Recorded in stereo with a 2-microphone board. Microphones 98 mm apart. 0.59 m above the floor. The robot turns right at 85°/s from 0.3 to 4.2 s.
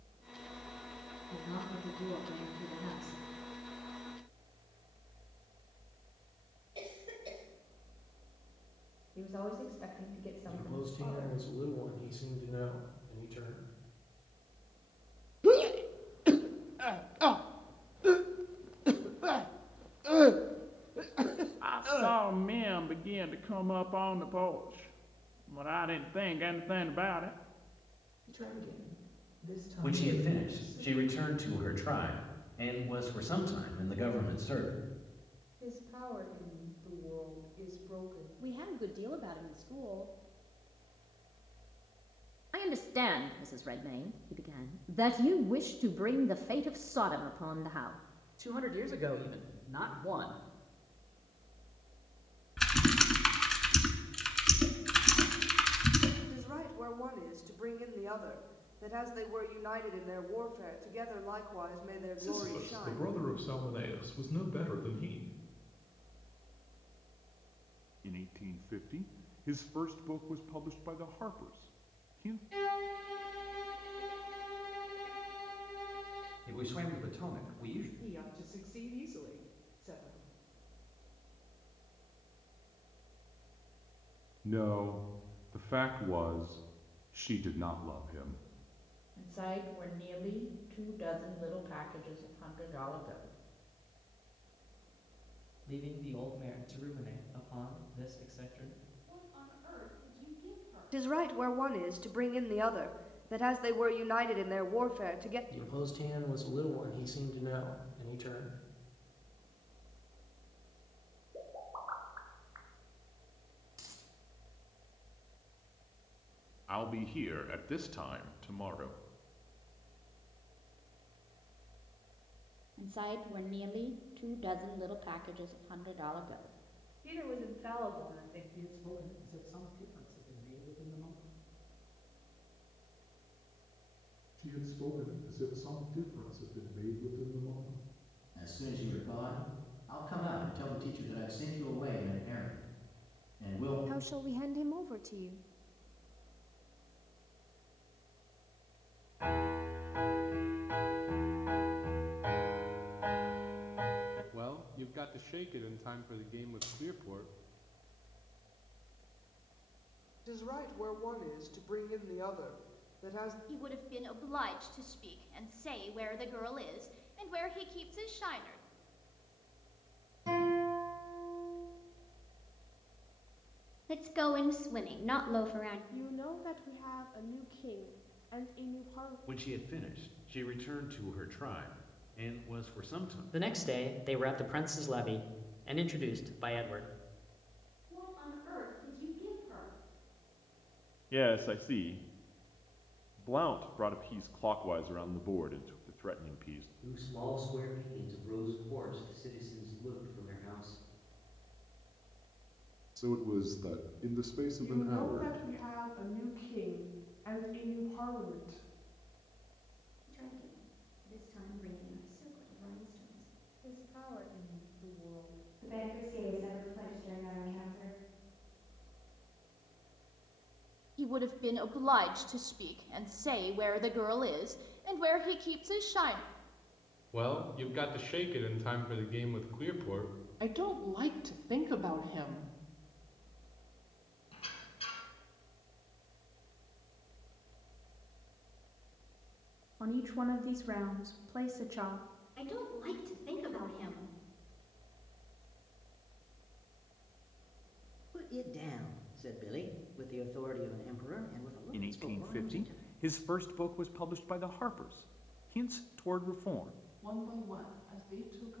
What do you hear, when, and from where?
1.3 s a woman speaking: 30° left, 6.5 m; by 3.2 s 165° right, 6.5 m
6.8 s a cough: 55° right (ahead or behind), 3.5 m
9.2 s a woman speaking: 10° left (ahead or behind), 2.5 m
10.5 s a man speaking: 55° left (ahead or behind), 2 m
15.4 s a shout: 15° right (ahead or behind), 0.6 m
21.6 s a woman speaking: 20° right (ahead or behind), 0.7 m
28.3 s a woman speaking: 50° right (ahead or behind), 8.5 m
29.8 s a man speaking: 30° left (ahead or behind), 3 m
35.6 s a woman speaking: 30° right (ahead or behind), 3 m
38.4 s a woman speaking: 45° right (ahead or behind), 0.9 m
42.5 s a woman speaking: 30° right (ahead or behind), 0.7 m
48.4 s a man speaking: 35° right (ahead or behind), 1.6 m
52.6 s typing on a keyboard: 5° left (ahead or behind), 1.5 m
56.3 s a woman speaking: 30° right (ahead or behind), 1.7 m
62.2 s a man speaking: 20° left (ahead or behind), 3 m
68.0 s a man speaking: 25° right (ahead or behind), 0.7 m
72.5 s a violin: centre (ahead or behind), 4 m
76.5 s a man speaking: 15° right (ahead or behind), 4 m
78.0 s a woman speaking: centre (ahead or behind), 2 m
84.4 s a man speaking: 25° right (ahead or behind), 1.1 m
89.2 s a woman speaking: 10° left (ahead or behind), 2.5 m
95.7 s a man speaking: centre (ahead or behind), 3.5 m
99.1 s a woman speaking: 70° right (ahead or behind), 3.5 m
100.9 s a woman speaking: 15° right (ahead or behind), 1.0 m
105.5 s a man speaking: 45° left (ahead or behind), 2.5 m
111.3 s a pop: 35° right (ahead or behind), 2 m
113.7 s a dropped coin: 35° right (ahead or behind), 2.0 m
116.7 s a man speaking: 5° left (ahead or behind), 1.0 m
122.8 s a woman speaking: 60° right (ahead or behind), 1.1 m
127.0 s a woman speaking: 20° right (ahead or behind), 3 m
128.5 s a man speaking: 15° left (ahead or behind), 6 m
134.4 s a man speaking: 40° right (ahead or behind), 7.5 m
138.3 s a man speaking: 35° left (ahead or behind), 4 m
143.9 s a woman speaking: 30° right (ahead or behind), 0.7 m
149.2 s a piano: 20° right (ahead or behind), 1.0 m
154.3 s a man speaking: 35° right (ahead or behind), 0.8 m
156.6 s a dropped coin: 60° right (ahead or behind), 1.3 m
160.3 s a woman speaking: 45° left (ahead or behind), 1.6 m
163.5 s a woman speaking: 10° left (ahead or behind), 1.2 m
170.3 s a guitar: 40° right (ahead or behind), 6.5 m
173.9 s a woman speaking: 10° left (ahead or behind), 1.4 m
175.9 s a woman speaking: 50° left (ahead or behind), 0.9 m
179.3 s a man speaking: 15° left (ahead or behind), 1.8 m
183.3 s a man speaking: centre (ahead or behind), 1.7 m
187.9 s a woman speaking: 25° right (ahead or behind), 10 m
191.1 s a man speaking: 20° left (ahead or behind), 0.7 m
196.8 s a man speaking: 15° left (ahead or behind), 9.5 m
203.0 s a man speaking: 40° right (ahead or behind), 1.6 m
204.6 s a woman speaking: 25° left (ahead or behind), 4.5 m
210.1 s a woman speaking: 10° left (ahead or behind), 9.5 m
213.6 s a woman speaking: 20° left (ahead or behind), 3.5 m
215.6 s a woman speaking: 15° right (ahead or behind), 5 m
221.0 s a woman speaking: 40° right (ahead or behind), 0.9 m
227.1 s a man speaking: 10° left (ahead or behind), 2 m
230.4 s a woman speaking: 45° right (ahead or behind), 1.3 m
234.3 s a squeak: 85° left, 2 m
239.8 s a woman speaking: 30° right (ahead or behind), 1.3 m
242.4 s a woman speaking: 5° left (ahead or behind), 7.5 m
248.1 s a man speaking: 10° left (ahead or behind), 1.8 m
251.7 s a man speaking: 20° left (ahead or behind), 0.7 m
257.0 s a woman speaking: 15° right (ahead or behind), 6 m